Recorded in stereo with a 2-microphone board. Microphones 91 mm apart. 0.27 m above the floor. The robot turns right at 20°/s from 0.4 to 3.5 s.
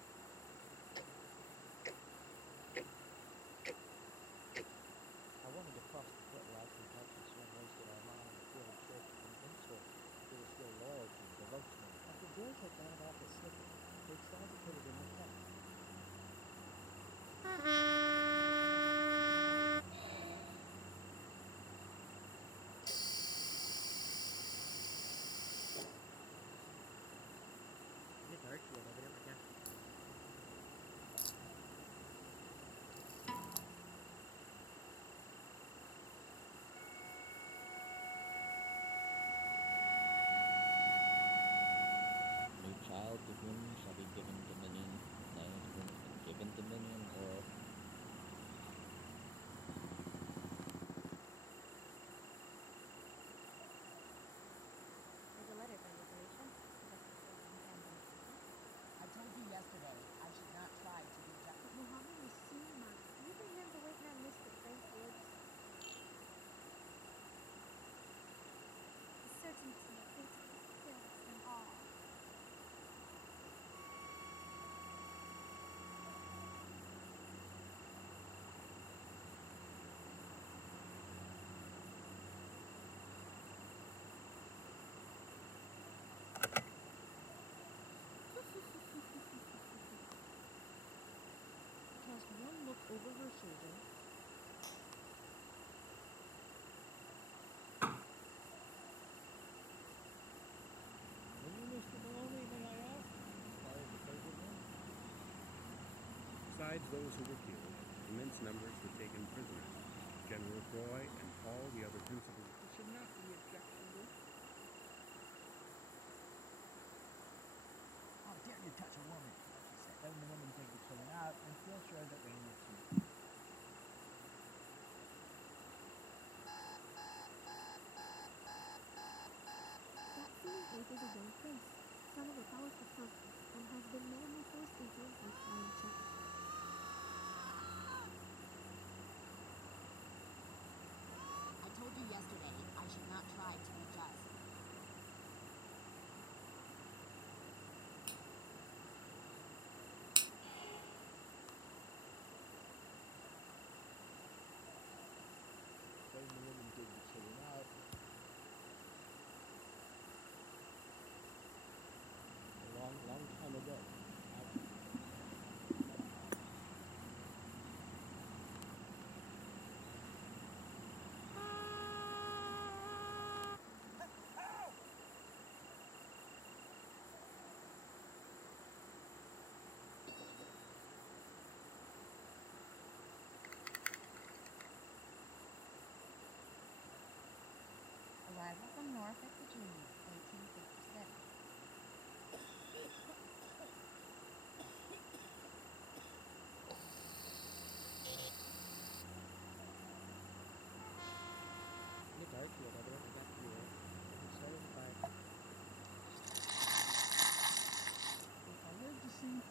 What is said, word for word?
I wanted to cross the foot like we had to swim wasted our mind to feel a church and insert. There was still loyalty, devotion. After George had gone about the slipper, they decided to put it in the cup. It's Archie over there, I guess. Child to whom shall be given dominion, nay, to whom has been given dominion, or there's a letter from you, Felicia. I told you yesterday I should not try to do justice. Muhammad was seeing my. Do you remember the way I missed the French words? The certainty of victory fills them all. One look over her shoulder. Are you Mister Maloney, may I ask? Inquired the favourite. Besides those who were killed, immense numbers were taken prisoners. General Croy and all the other principals. It should not be objectionable. How dare you touch a woman? Letting the women take the children out and feel sure that Rain is sweet. That silly ape is a young prince, son of a powerful sultan, and has been metamorphosed into a horse-flying shepherd. I told you yesterday I should not try to be just. The woman did the children out. A long, long time ago. Arrival from Norfolk, Virginia, eighteen fifty-seven. It's Archie over there, I got here. It's starting by. If I live to see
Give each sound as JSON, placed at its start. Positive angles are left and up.
{"t": 0.9, "sound": "ticking", "side_deg": 55}
{"t": 5.4, "sound": "a man speaking", "side_deg": -70}
{"t": 12.1, "sound": "a man speaking", "side_deg": 60}
{"t": 17.4, "sound": "a trumpet", "side_deg": -50}
{"t": 19.9, "sound": "a squeak", "side_deg": -80}
{"t": 22.8, "sound": "a hiss", "side_deg": 50}
{"t": 28.2, "sound": "a man speaking", "side_deg": 20}
{"t": 29.6, "sound": "a crack", "side_deg": 75}
{"t": 33.3, "sound": "a piano", "side_deg": 10}
{"t": 36.8, "sound": "a flute", "side_deg": 40}
{"t": 42.6, "sound": "a man speaking", "side_deg": -80}
{"t": 49.7, "sound": "a gunshot", "side_deg": 65}
{"t": 55.4, "sound": "a woman speaking", "side_deg": -10}
{"t": 59.0, "sound": "a woman speaking", "side_deg": -50}
{"t": 61.6, "sound": "a woman speaking", "side_deg": 40}
{"t": 63.2, "sound": "a woman speaking", "side_deg": -10}
{"t": 65.8, "sound": "a rattle", "side_deg": 70}
{"t": 69.2, "sound": "a woman speaking", "side_deg": 20}
{"t": 73.7, "sound": "a violin", "side_deg": -40}
{"t": 86.3, "sound": "an alarm", "side_deg": 25}
{"t": 88.3, "sound": "laughter", "side_deg": 65}
{"t": 92.0, "sound": "a woman speaking", "side_deg": 65}
{"t": 94.6, "sound": "a clap", "side_deg": 45}
{"t": 97.8, "sound": "a door slam", "side_deg": -25}
{"t": 101.4, "sound": "a man speaking", "side_deg": -20}
{"t": 106.5, "sound": "a man speaking", "side_deg": 25}
{"t": 112.6, "sound": "a woman speaking", "side_deg": -15}
{"t": 118.2, "sound": "a man speaking", "side_deg": 30}
{"t": 120.0, "sound": "a man speaking", "side_deg": -25}
{"t": 122.9, "sound": "a thud", "side_deg": 0}
{"t": 126.5, "sound": "an alarm clock", "side_deg": 40}
{"t": 130.2, "sound": "a woman speaking", "side_deg": 35}
{"t": 135.2, "sound": "a shout", "side_deg": -65}
{"t": 141.6, "sound": "a woman speaking", "side_deg": 55}
{"t": 148.1, "sound": "a clap", "side_deg": -60}
{"t": 150.4, "sound": "a squeak", "side_deg": 90}
{"t": 156.1, "sound": "a man speaking", "side_deg": 65}
{"t": 157.9, "sound": "a thud", "side_deg": -75}
{"t": 162.6, "sound": "a man speaking", "side_deg": -80}
{"t": 164.6, "sound": "boiling", "side_deg": -15}
{"t": 166.3, "sound": "hammering", "side_deg": -50}
{"t": 171.3, "sound": "a trumpet", "side_deg": 30}
{"t": 173.7, "sound": "laughter", "side_deg": -40}
{"t": 180.1, "sound": "a bell", "side_deg": 50}
{"t": 183.4, "sound": "a rattle", "side_deg": 15}
{"t": 188.3, "sound": "a woman speaking", "side_deg": -10}
{"t": 192.3, "sound": "a cough", "side_deg": -60}
{"t": 196.7, "sound": "a running tap", "side_deg": 60}
{"t": 198.0, "sound": "a buzzer", "side_deg": 55}
{"t": 200.8, "sound": "a trumpet", "side_deg": 45}
{"t": 202.1, "sound": "a man speaking", "side_deg": 75}
{"t": 205.0, "sound": "crumpling", "side_deg": -45}
{"t": 208.5, "sound": "a woman speaking", "side_deg": 50}